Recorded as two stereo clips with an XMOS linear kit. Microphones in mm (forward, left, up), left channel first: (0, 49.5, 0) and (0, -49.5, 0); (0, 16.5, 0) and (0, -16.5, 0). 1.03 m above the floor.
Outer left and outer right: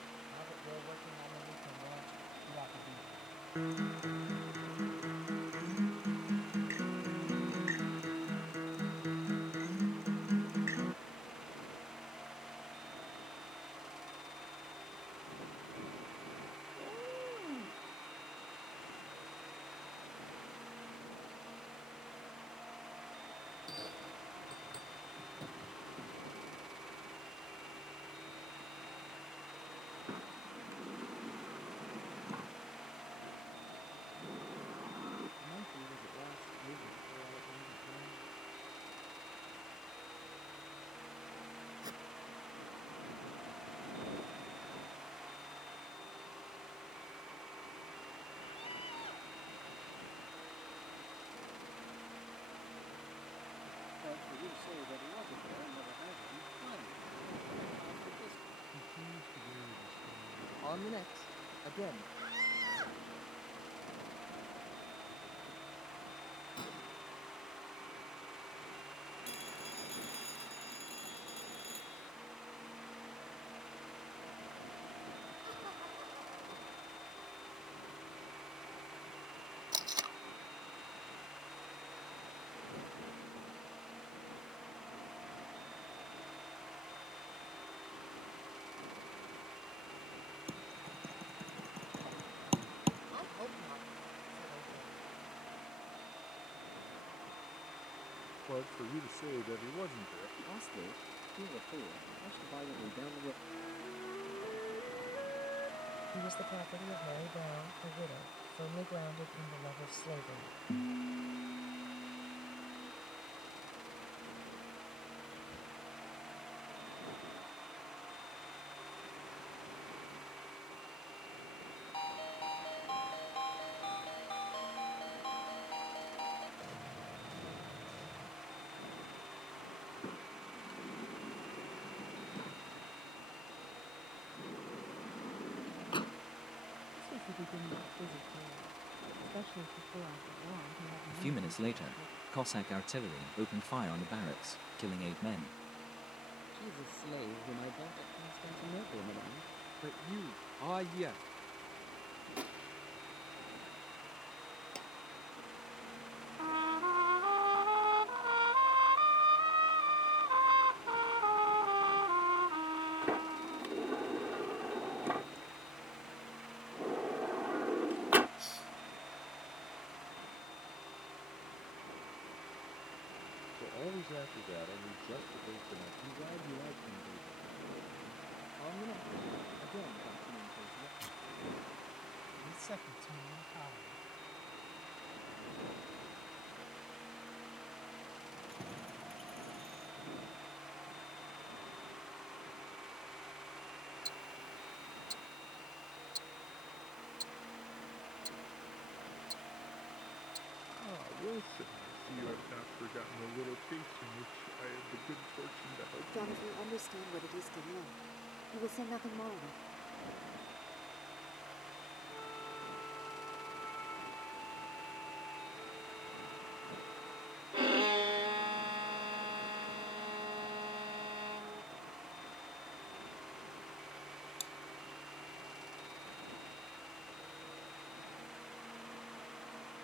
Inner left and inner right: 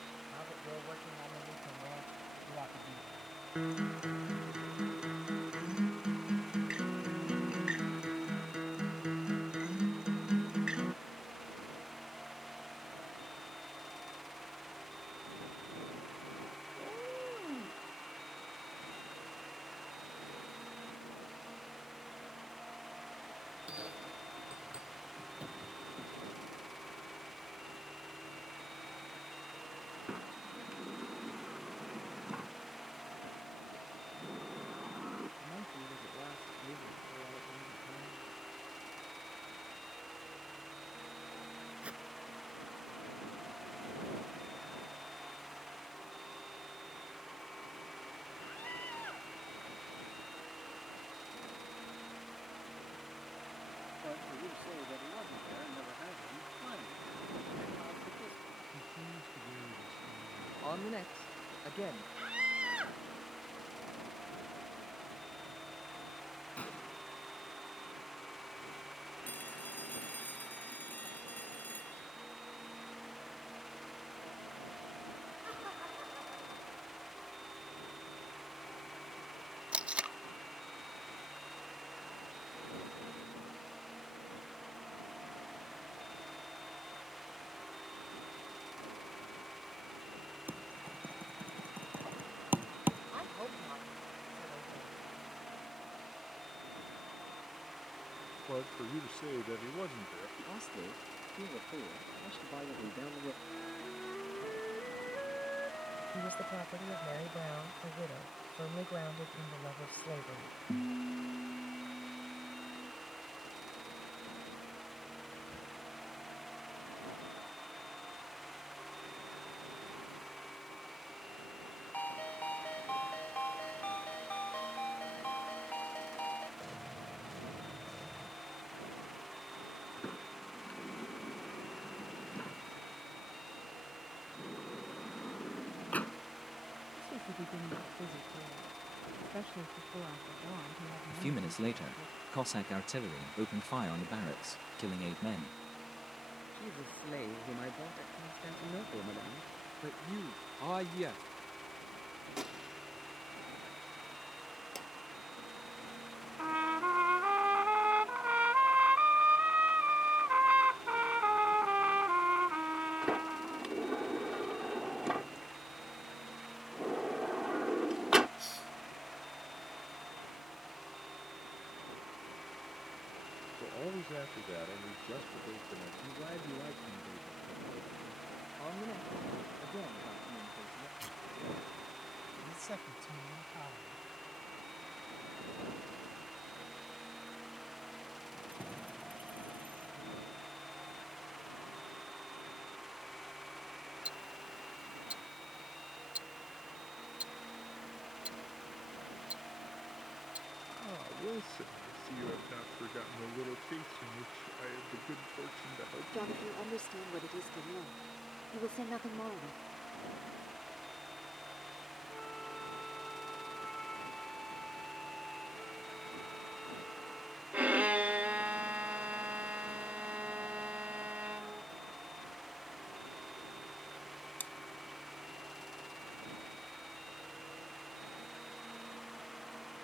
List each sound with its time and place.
0.3 s a man speaking: 65° right (ahead or behind)
3.5 s a guitar: 30° right (ahead or behind)
16.8 s a cat meowing: 35° right (ahead or behind)
23.5 s a bell: 45° right (ahead or behind)
30.1 s a sliding door: 30° right (ahead or behind)
35.4 s a woman speaking: 70° left (ahead or behind)
41.8 s a whoosh: 40° right (ahead or behind)
48.4 s a scream: 75° left (ahead or behind)
54.0 s a man speaking: 60° right (ahead or behind)
58.7 s a man speaking: 5° right (ahead or behind)
60.6 s a woman speaking: 40° left (ahead or behind)
62.2 s a scream: 40° right (ahead or behind)
66.6 s a gunshot: 55° left (ahead or behind)
69.3 s a phone ringing: 80° left
75.4 s laughter: 55° right (ahead or behind)
79.7 s tape being pulled: 45° right (ahead or behind)
90.5 s typing on a keyboard: 80° right
93.1 s a woman speaking: 50° right (ahead or behind)
98.5 s a man speaking: 30° left (ahead or behind)
100.4 s a man speaking: 25° left (ahead or behind)
103.4 s a flute: 40° left (ahead or behind)
106.1 s a woman speaking: 55° left (ahead or behind)
110.7 s a guitar: 65° left (ahead or behind)
115.3 s whispering: 65° left (ahead or behind)
121.9 s a ringtone: 65° left (ahead or behind)
126.6 s an explosion: 5° left (ahead or behind)
130.0 s a sliding door: 55° left (ahead or behind)
137.0 s a woman speaking: 55° right (ahead or behind)
141.1 s a man speaking: 5° left (ahead or behind)
146.5 s a man speaking: 65° left (ahead or behind)
149.8 s a man speaking: 5° right (ahead or behind)
152.4 s a gunshot: 15° right (ahead or behind)
154.8 s a drawer: 10° left (ahead or behind)
156.4 s a trumpet: 55° right (ahead or behind)
163.0 s a sliding door: 20° right (ahead or behind)
168.4 s a hiss: 5° right (ahead or behind)
173.6 s a man speaking: 50° left (ahead or behind)
176.0 s a man speaking: 75° left (ahead or behind)
178.6 s a woman speaking: 70° left (ahead or behind)
181.0 s tearing paper: centre (ahead or behind)
182.4 s a man speaking: 5° left (ahead or behind)
188.3 s keys jangling: 80° right
194.1 s ticking: 40° right (ahead or behind)
200.7 s a man speaking: 15° left (ahead or behind)
206.1 s a woman speaking: 35° left (ahead or behind)
212.1 s a flute: 20° left (ahead or behind)
217.5 s a violin: 55° right (ahead or behind)
224.4 s chewing: 85° left